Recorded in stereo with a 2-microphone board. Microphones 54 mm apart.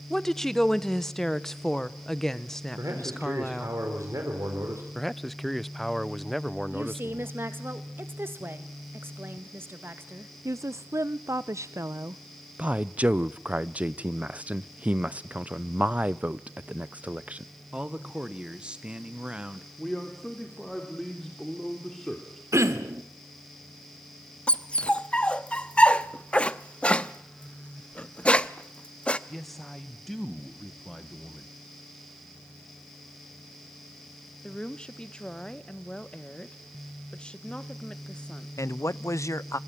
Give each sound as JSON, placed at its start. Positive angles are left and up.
{"t": 0.1, "sound": "a woman speaking", "side_deg": 5, "distance_m": 1.1}
{"t": 2.8, "sound": "a man speaking", "side_deg": -75, "distance_m": 4.0}
{"t": 5.0, "sound": "a man speaking", "side_deg": 0, "distance_m": 0.6}
{"t": 6.7, "sound": "a woman speaking", "side_deg": -45, "distance_m": 2.0}
{"t": 10.4, "sound": "a woman speaking", "side_deg": -70, "distance_m": 0.6}
{"t": 12.6, "sound": "a man speaking", "side_deg": -25, "distance_m": 0.7}
{"t": 17.7, "sound": "a man speaking", "side_deg": -20, "distance_m": 1.2}
{"t": 19.8, "sound": "a man speaking", "side_deg": 5, "distance_m": 3.0}
{"t": 22.5, "sound": "throat clearing", "side_deg": -65, "distance_m": 1.7}
{"t": 24.5, "sound": "a dog barking", "side_deg": 20, "distance_m": 0.8}
{"t": 29.3, "sound": "a man speaking", "side_deg": 5, "distance_m": 1.4}
{"t": 34.4, "sound": "a woman speaking", "side_deg": 15, "distance_m": 1.4}
{"t": 38.6, "sound": "a man speaking", "side_deg": 70, "distance_m": 0.6}